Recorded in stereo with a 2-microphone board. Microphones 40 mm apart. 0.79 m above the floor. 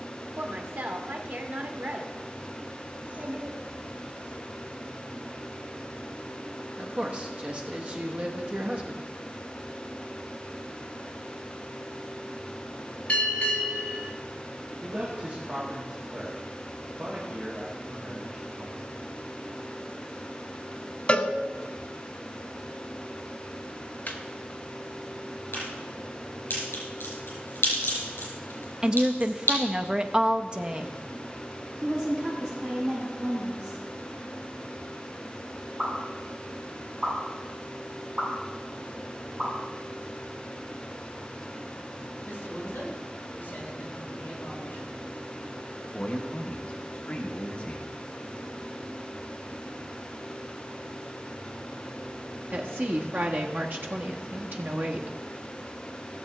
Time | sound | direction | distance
0.4 | a woman speaking | 55° right (ahead or behind) | 1.4 m
2.9 | a child speaking | 50° right (ahead or behind) | 2 m
6.8 | a man speaking | 35° right (ahead or behind) | 1.1 m
13.1 | a bell | 25° left (ahead or behind) | 3.5 m
14.8 | a man speaking | 35° right (ahead or behind) | 1.7 m
21.1 | a cowbell | 30° left (ahead or behind) | 0.9 m
24.1 | laughter | 50° left (ahead or behind) | 1.4 m
25.5 | a crack | 65° left (ahead or behind) | 4.5 m
28.8 | a woman speaking | 25° right (ahead or behind) | 0.6 m
31.8 | a woman speaking | 20° right (ahead or behind) | 5 m
35.8 | a pop | 15° right (ahead or behind) | 5 m
42.2 | a woman speaking | 45° left (ahead or behind) | 5.5 m
45.9 | a man speaking | 30° left (ahead or behind) | 0.7 m
52.5 | a woman speaking | 55° right (ahead or behind) | 1.4 m